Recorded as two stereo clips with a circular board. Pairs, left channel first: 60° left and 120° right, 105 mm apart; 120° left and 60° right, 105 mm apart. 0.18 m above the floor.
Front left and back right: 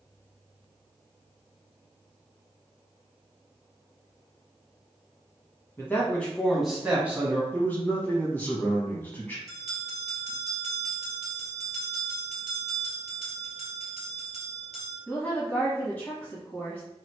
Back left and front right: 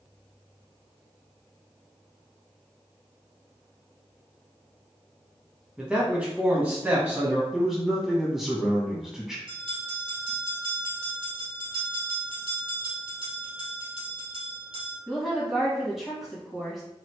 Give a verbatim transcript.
But that which formed steps under. There was nothing in the surroundings to ch- You will have a guard for the trucks, of course.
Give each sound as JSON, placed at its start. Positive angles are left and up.
{"t": 5.8, "sound": "a man speaking", "azimuth_deg": 10, "distance_m": 1.2}
{"t": 7.5, "sound": "a man speaking", "azimuth_deg": 20, "distance_m": 1.0}
{"t": 9.5, "sound": "a bell", "azimuth_deg": -25, "distance_m": 2.0}
{"t": 15.1, "sound": "a woman speaking", "azimuth_deg": 20, "distance_m": 1.1}